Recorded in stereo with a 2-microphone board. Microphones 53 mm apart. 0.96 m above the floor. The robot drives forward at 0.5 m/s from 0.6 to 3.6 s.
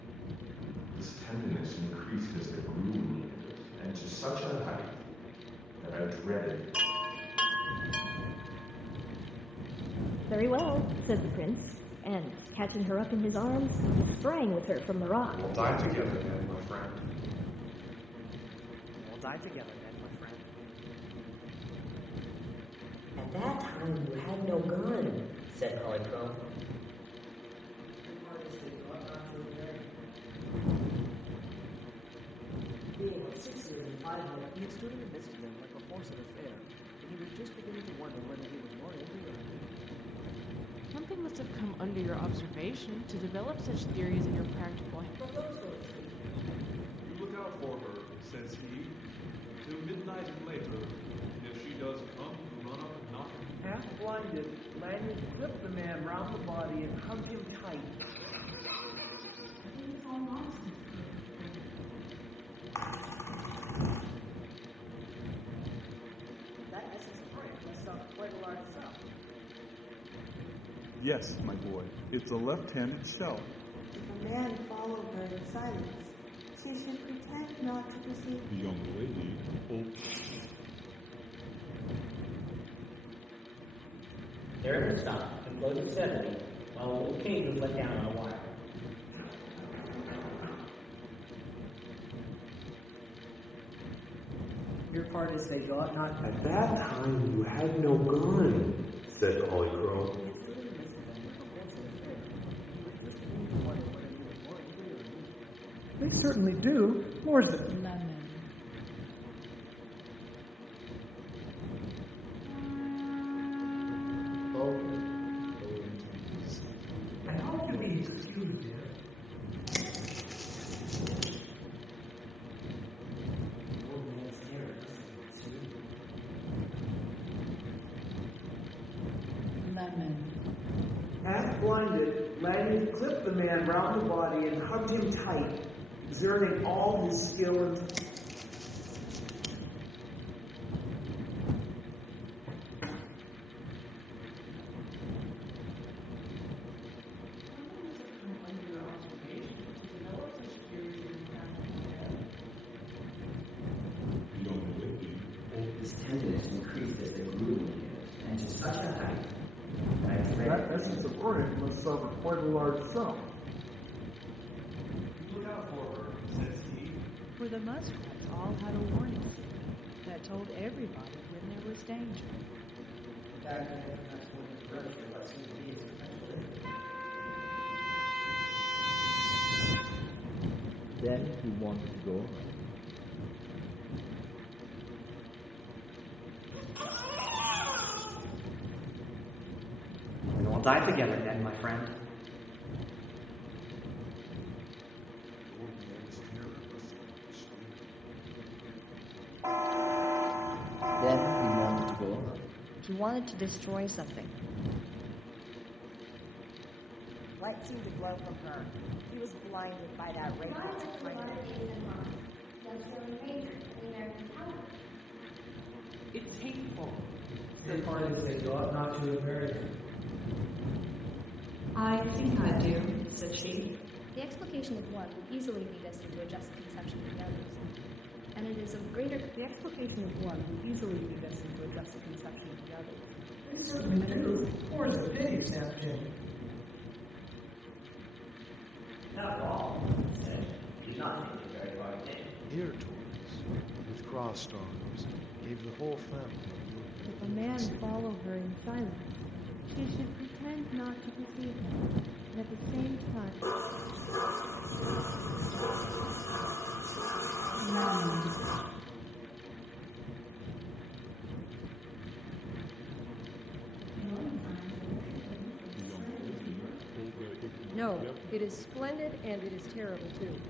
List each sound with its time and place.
0.9 s a man speaking: 10° left (ahead or behind), 5 m
6.7 s a chime: 20° right (ahead or behind), 0.6 m
10.3 s a woman speaking: 35° left (ahead or behind), 0.5 m
15.2 s a man speaking: 15° left (ahead or behind), 4 m
19.0 s a man speaking: 55° left (ahead or behind), 0.7 m
23.2 s a man speaking: 15° right (ahead or behind), 3.5 m
28.0 s a man speaking: centre (ahead or behind), 9.5 m
32.9 s a man speaking: 20° left (ahead or behind), 3.5 m
34.5 s a man speaking: 5° left (ahead or behind), 1.0 m
40.9 s a woman speaking: 5° left (ahead or behind), 0.6 m
45.2 s a man speaking: 15° left (ahead or behind), 4 m
47.0 s a man speaking: 5° left (ahead or behind), 1.8 m
53.6 s a woman speaking: 35° right (ahead or behind), 1.7 m
58.0 s a squeak: 30° left (ahead or behind), 2 m
59.6 s a woman speaking: 10° right (ahead or behind), 8.5 m
62.8 s a dropped coin: 60° left (ahead or behind), 1.4 m
66.7 s a man speaking: 65° right (ahead or behind), 1.7 m
71.0 s a man speaking: 75° left (ahead or behind), 0.7 m
73.9 s a woman speaking: 80° left, 2 m
78.5 s a man speaking: 15° right (ahead or behind), 0.9 m
80.0 s a rattle: 20° left (ahead or behind), 4 m
84.6 s a man speaking: 20° left (ahead or behind), 5 m
89.1 s knocking: 60° left (ahead or behind), 6 m
94.9 s a man speaking: 55° left (ahead or behind), 1.9 m
96.2 s a man speaking: 50° left (ahead or behind), 3 m
100.2 s a man speaking: 50° left (ahead or behind), 1.9 m
106.0 s a man speaking: 45° right (ahead or behind), 1.3 m
107.7 s a woman speaking: 25° left (ahead or behind), 0.9 m
112.4 s a flute: 20° left (ahead or behind), 2 m
114.5 s a man speaking: 5° left (ahead or behind), 3 m
117.3 s a man speaking: 45° left (ahead or behind), 7.5 m
119.7 s a bird: 10° left (ahead or behind), 1.5 m
123.8 s a man speaking: 65° left (ahead or behind), 3 m
129.6 s a woman speaking: 25° right (ahead or behind), 1.4 m
131.2 s a woman speaking: 70° left (ahead or behind), 3.5 m
137.9 s a bird: 10° right (ahead or behind), 0.8 m
142.5 s a drawer: 30° left (ahead or behind), 2 m
147.5 s a woman speaking: centre (ahead or behind), 7 m
154.3 s a man speaking: 15° right (ahead or behind), 4 m
155.8 s a man speaking: centre (ahead or behind), 8.5 m
160.4 s a man speaking: 60° right (ahead or behind), 1.2 m
165.2 s a man speaking: 15° left (ahead or behind), 5.5 m
167.4 s a woman speaking: 15° right (ahead or behind), 0.7 m
173.3 s a man speaking: 15° right (ahead or behind), 5 m
176.6 s a trumpet: 5° right (ahead or behind), 2 m
181.0 s a man speaking: 45° left (ahead or behind), 0.6 m
186.5 s a baby crying: 30° right (ahead or behind), 2.0 m
190.4 s a man speaking: 25° left (ahead or behind), 2.5 m
195.4 s a man speaking: 5° right (ahead or behind), 1.4 m
199.4 s a buzzer: 70° right (ahead or behind), 1.3 m
201.0 s a man speaking: 15° left (ahead or behind), 1.6 m
202.8 s a woman speaking: 15° right (ahead or behind), 0.6 m
207.4 s a woman speaking: 65° left (ahead or behind), 0.9 m
210.4 s a woman speaking: 15° right (ahead or behind), 8 m
216.1 s a woman speaking: 20° left (ahead or behind), 2 m
217.6 s a man speaking: 25° left (ahead or behind), 6 m
221.8 s a woman speaking: 15° right (ahead or behind), 4 m
224.2 s a woman speaking: 5° left (ahead or behind), 1.2 m
229.4 s a woman speaking: 45° right (ahead or behind), 1.1 m
233.4 s a man speaking: 30° right (ahead or behind), 4 m
239.1 s a man speaking: 35° left (ahead or behind), 6 m
242.5 s a man speaking: 5° left (ahead or behind), 0.7 m
247.1 s a woman speaking: 20° right (ahead or behind), 0.6 m
253.4 s dishes clattering: 70° left (ahead or behind), 1.8 m
257.6 s a woman speaking: 25° left (ahead or behind), 5 m
263.9 s a woman speaking: 10° right (ahead or behind), 7.5 m
265.8 s a man speaking: 20° right (ahead or behind), 0.8 m
267.7 s a woman speaking: 10° left (ahead or behind), 0.6 m